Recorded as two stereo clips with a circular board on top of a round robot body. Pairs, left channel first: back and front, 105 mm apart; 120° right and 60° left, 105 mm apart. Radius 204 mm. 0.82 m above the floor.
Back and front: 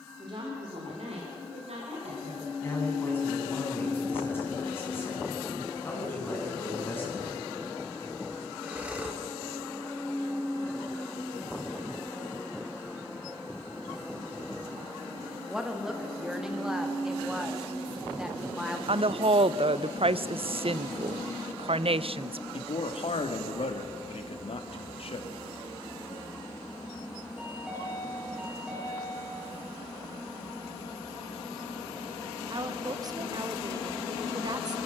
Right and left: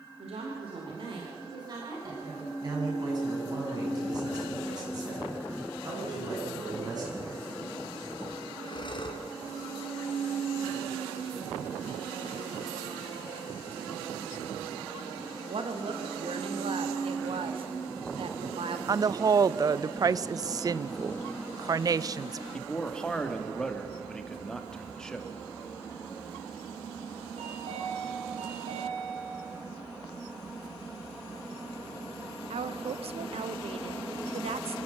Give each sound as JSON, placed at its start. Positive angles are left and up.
{"t": 0.2, "sound": "a woman speaking", "azimuth_deg": 45, "distance_m": 2.5}
{"t": 2.6, "sound": "a man speaking", "azimuth_deg": 110, "distance_m": 8.0}
{"t": 8.6, "sound": "breathing", "azimuth_deg": -80, "distance_m": 1.7}
{"t": 15.4, "sound": "a woman speaking", "azimuth_deg": 85, "distance_m": 2.5}
{"t": 18.9, "sound": "a woman speaking", "azimuth_deg": 10, "distance_m": 0.6}
{"t": 22.5, "sound": "a man speaking", "azimuth_deg": 155, "distance_m": 1.8}
{"t": 27.4, "sound": "a chime", "azimuth_deg": 80, "distance_m": 7.0}
{"t": 32.5, "sound": "a woman speaking", "azimuth_deg": 50, "distance_m": 0.9}